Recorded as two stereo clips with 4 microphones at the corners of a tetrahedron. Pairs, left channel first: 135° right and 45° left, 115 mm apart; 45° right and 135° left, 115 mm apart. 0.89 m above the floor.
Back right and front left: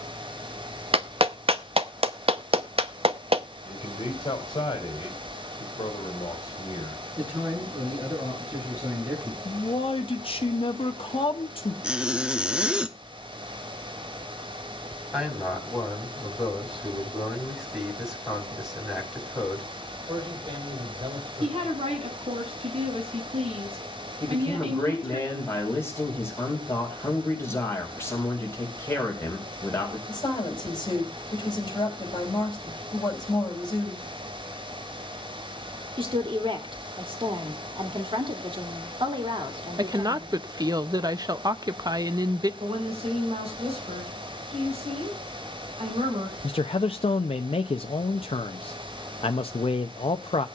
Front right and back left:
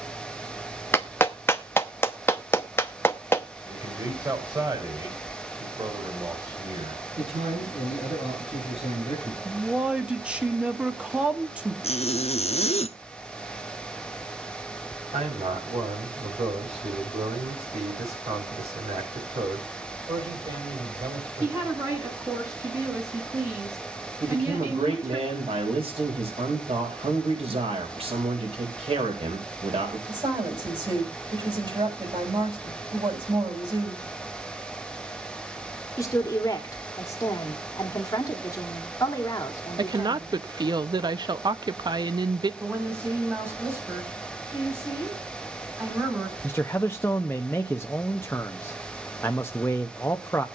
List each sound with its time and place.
0.9 s a clap: 20° left, 0.8 m
3.6 s a man speaking: 170° right, 3 m
7.2 s a man speaking: 105° left, 8.5 m
9.4 s a man speaking: 145° right, 1.4 m
11.8 s a zipper: 35° right, 0.6 m
15.1 s a man speaking: 130° left, 6.5 m
20.1 s a man speaking: 95° left, 4.5 m
21.4 s a woman speaking: 75° left, 7 m
24.2 s a man speaking: 160° left, 4.5 m
30.1 s a woman speaking: 175° left, 5.5 m
36.0 s a woman speaking: 10° left, 2.5 m
39.8 s a woman speaking: 95° left, 0.6 m
42.6 s a woman speaking: 65° left, 4 m
46.4 s a man speaking: 110° right, 0.6 m